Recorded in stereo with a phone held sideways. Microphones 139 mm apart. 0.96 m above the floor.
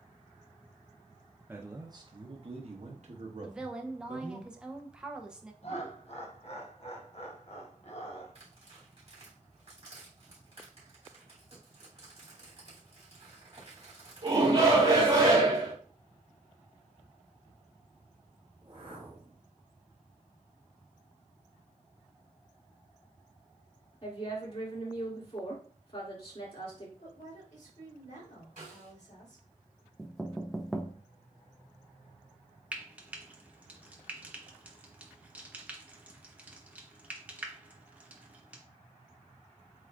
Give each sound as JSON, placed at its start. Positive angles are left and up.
{"t": 1.5, "sound": "a man speaking", "side_deg": -15, "distance_m": 0.7}
{"t": 3.4, "sound": "a woman speaking", "side_deg": -5, "distance_m": 0.6}
{"t": 5.6, "sound": "laughter", "side_deg": 50, "distance_m": 1.1}
{"t": 8.3, "sound": "tearing paper", "side_deg": -45, "distance_m": 2.5}
{"t": 14.2, "sound": "a shout", "side_deg": -35, "distance_m": 2.0}
{"t": 18.5, "sound": "a whoosh", "side_deg": -35, "distance_m": 1.6}
{"t": 24.0, "sound": "a woman speaking", "side_deg": 45, "distance_m": 2.5}
{"t": 27.0, "sound": "a woman speaking", "side_deg": 65, "distance_m": 3.5}
{"t": 28.6, "sound": "a snare drum", "side_deg": -60, "distance_m": 3.0}
{"t": 30.0, "sound": "knocking", "side_deg": 0, "distance_m": 0.5}
{"t": 32.7, "sound": "frying", "side_deg": -10, "distance_m": 0.8}